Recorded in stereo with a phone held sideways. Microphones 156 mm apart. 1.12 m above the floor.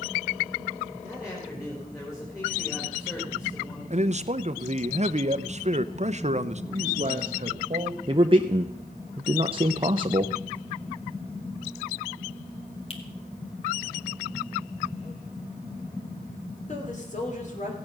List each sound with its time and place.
1.0 s a man speaking: 20° left (ahead or behind), 4 m
3.9 s a man speaking: 45° right (ahead or behind), 0.7 m
6.7 s a man speaking: 50° right (ahead or behind), 1.1 m
8.1 s a man speaking: 35° right (ahead or behind), 0.6 m
12.9 s a finger snap: 35° left (ahead or behind), 1.8 m
16.7 s a woman speaking: 50° left (ahead or behind), 3 m